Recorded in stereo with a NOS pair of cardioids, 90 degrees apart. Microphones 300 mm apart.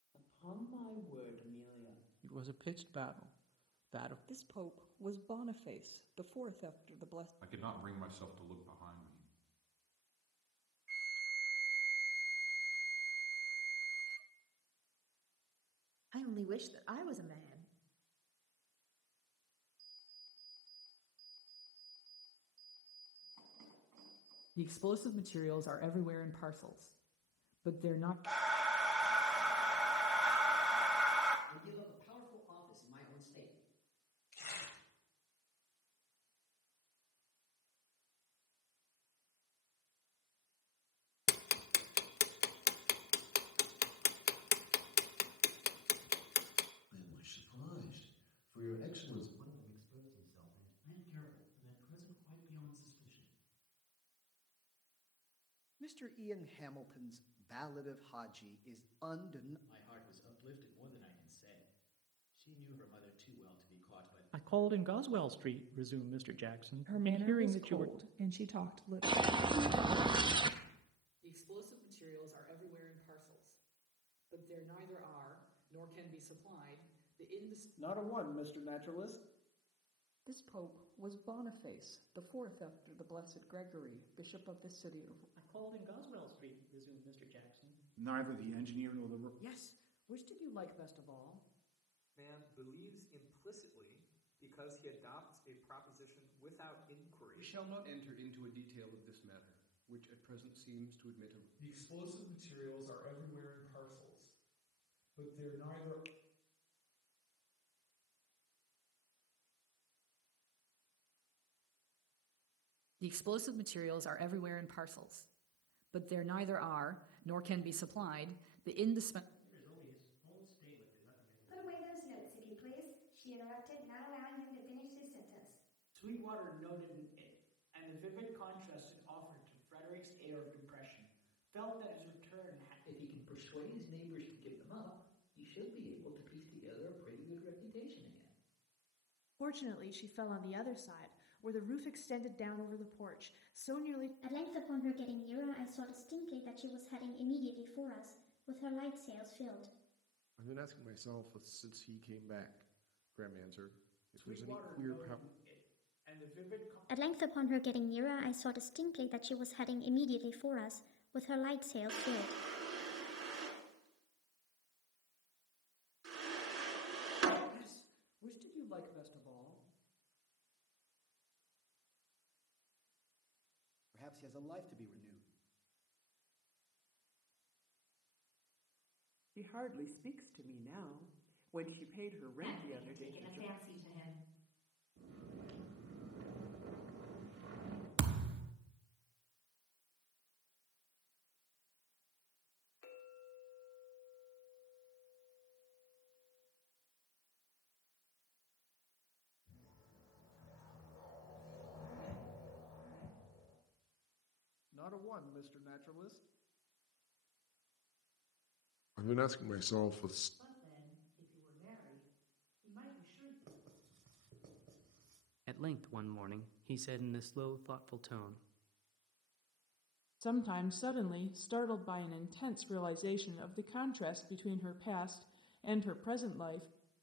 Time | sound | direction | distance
0.1 | a woman speaking | 20° left | 3 m
2.2 | a man speaking | 15° right | 0.5 m
4.3 | a woman speaking | 20° right | 0.6 m
7.4 | a man speaking | 65° right | 2 m
10.9 | a flute | 35° right | 0.6 m
16.1 | a woman speaking | 45° right | 1.0 m
19.8 | an alarm clock | 65° right | 5 m
24.6 | a man speaking | 65° left | 0.6 m
28.2 | breathing | straight ahead | 2.5 m
31.5 | a man speaking | 65° left | 7 m
34.3 | tearing paper | 30° left | 2.5 m
41.3 | ticking | 35° left | 0.5 m
46.9 | a man speaking | 55° left | 4 m
49.4 | a man speaking | 65° right | 4.5 m
50.8 | a woman speaking | 65° left | 8.5 m
55.8 | a man speaking | straight ahead | 1.0 m
59.7 | a man speaking | 40° left | 3 m
64.3 | a man speaking | 45° right | 0.7 m
66.9 | a woman speaking | 35° right | 0.5 m
69.0 | a whoosh | 15° right | 0.9 m
71.2 | a man speaking | 30° right | 3 m
77.8 | a man speaking | 20° left | 1.6 m
80.3 | a woman speaking | 15° right | 1.3 m
85.4 | a man speaking | 40° right | 2.5 m
88.0 | a man speaking | 50° right | 1.4 m
89.4 | a man speaking | 60° left | 1.4 m
92.2 | a man speaking | 10° left | 3 m
97.3 | a man speaking | 55° right | 2 m
101.6 | a man speaking | 40° left | 4.5 m
106.0 | a finger snap | 20° left | 0.7 m
113.0 | a man speaking | 50° right | 0.7 m
119.3 | a man speaking | 60° left | 8 m
121.5 | a woman speaking | 65° left | 7 m
126.0 | a man speaking | 65° right | 3.5 m
132.8 | a man speaking | 45° left | 5 m
139.4 | a woman speaking | 35° left | 1.0 m
144.2 | a woman speaking | 40° left | 1.7 m
150.4 | a man speaking | 55° right | 0.7 m
154.2 | a man speaking | 35° left | 3.5 m
156.9 | a woman speaking | 40° left | 0.6 m
161.9 | a drawer | 50° right | 3.5 m
167.5 | a man speaking | 60° left | 1.9 m
173.9 | a man speaking | straight ahead | 1.9 m
179.4 | a woman speaking | 5° right | 1.5 m
182.4 | a woman speaking | 65° left | 8 m
185.0 | snoring | 50° right | 3 m
188.0 | a thud | 35° right | 0.9 m
192.8 | a clink | 45° left | 2 m
199.5 | a whoosh | 55° left | 7 m
204.7 | a man speaking | 65° left | 0.9 m
209.0 | a man speaking | 55° left | 0.6 m
210.4 | a woman speaking | 65° right | 4 m
213.4 | writing | 55° right | 2.5 m
215.5 | a man speaking | 55° right | 0.5 m
220.2 | a woman speaking | 15° left | 0.7 m